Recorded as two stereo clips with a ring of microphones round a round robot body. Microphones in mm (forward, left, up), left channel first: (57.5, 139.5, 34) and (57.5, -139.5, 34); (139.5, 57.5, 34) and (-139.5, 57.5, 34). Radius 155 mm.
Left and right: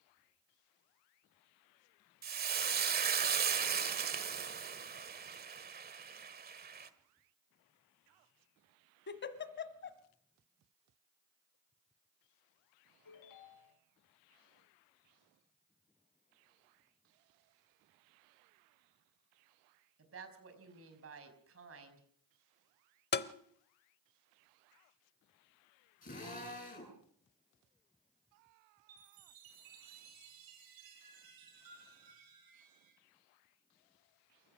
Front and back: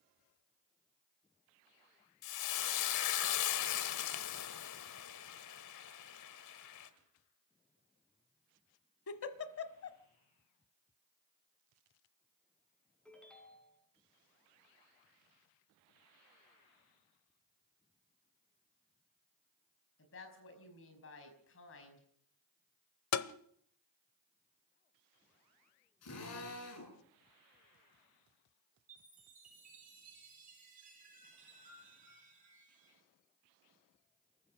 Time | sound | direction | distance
2.2 | frying | 30° right | 1.4 m
9.1 | a giggle | 40° left | 1.4 m
13.1 | a ringtone | 85° left | 4.5 m
20.0 | a woman speaking | 50° right | 5 m
23.1 | tapping | 35° left | 0.9 m
26.0 | a drill | 30° left | 9.5 m
28.9 | a chime | 115° right | 9.5 m